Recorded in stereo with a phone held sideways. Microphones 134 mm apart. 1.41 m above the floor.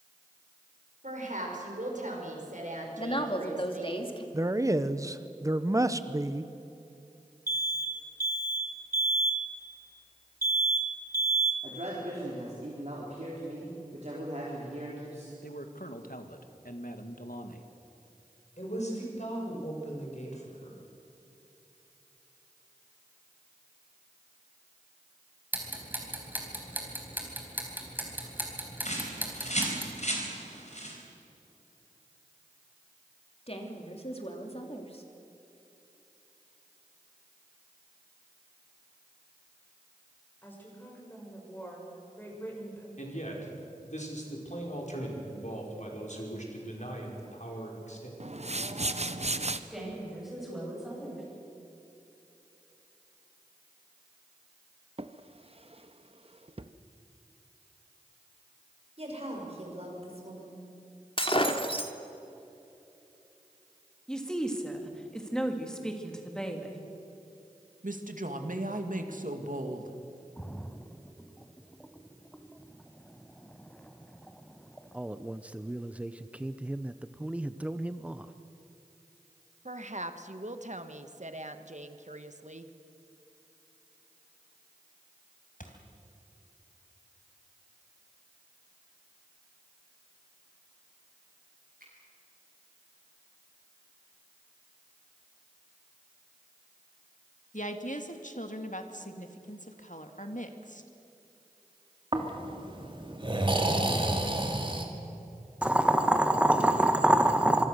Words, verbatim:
The novels of those days. There is, there must be. They were Colonel Talbot and Madame Delaunay. It was Tita who opened the gate for her. Danglers as well as others. As to contraband of war, Great Britain could... And yet, this is the plain alternative involved by those who wish to deny it the power of the state. Danglers as well as others. Yet how did he love this woman? You see, sir, it's no use speaking to the bailiff. Mister John, may I make so bold? All at once the realization came to him that the pony had thrown him off. Perhaps you will tell me, said Aunt Jane curiously. The ideas of children about the significance of color are mixed.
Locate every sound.
1.0 s a woman speaking: 60° right (ahead or behind), 5.5 m
3.0 s a woman speaking: 40° left (ahead or behind), 2.5 m
4.3 s a man speaking: 25° right (ahead or behind), 1.1 m
7.5 s an alarm: 85° right, 2 m
11.6 s a man speaking: 50° right (ahead or behind), 4 m
15.4 s a man speaking: 80° left, 2.0 m
18.6 s a woman speaking: 55° left (ahead or behind), 5.5 m
25.5 s ticking: 10° right (ahead or behind), 3.5 m
28.9 s a bird: 55° left (ahead or behind), 4.5 m
33.5 s a woman speaking: 45° left (ahead or behind), 3 m
40.4 s a woman speaking: 15° left (ahead or behind), 7 m
43.0 s a man speaking: 60° left (ahead or behind), 5.5 m
48.2 s a whoosh: 50° right (ahead or behind), 1.0 m
49.7 s a woman speaking: centre (ahead or behind), 9 m
55.0 s a drawer: 45° right (ahead or behind), 0.8 m
59.0 s a woman speaking: 45° right (ahead or behind), 5.5 m
61.2 s breaking glass: 40° left (ahead or behind), 1.4 m
64.1 s a woman speaking: 5° left (ahead or behind), 3 m
67.8 s a woman speaking: 70° right (ahead or behind), 2.5 m
70.4 s a splash: 5° left (ahead or behind), 1.3 m
74.9 s a man speaking: 10° right (ahead or behind), 0.6 m
79.7 s a woman speaking: 55° right (ahead or behind), 1.4 m
85.6 s a thud: 65° left (ahead or behind), 3 m
91.8 s a finger snap: 75° right (ahead or behind), 9 m
97.5 s a woman speaking: 60° left (ahead or behind), 1.9 m
102.1 s snoring: 35° right (ahead or behind), 2.5 m
105.6 s boiling: 10° right (ahead or behind), 1.5 m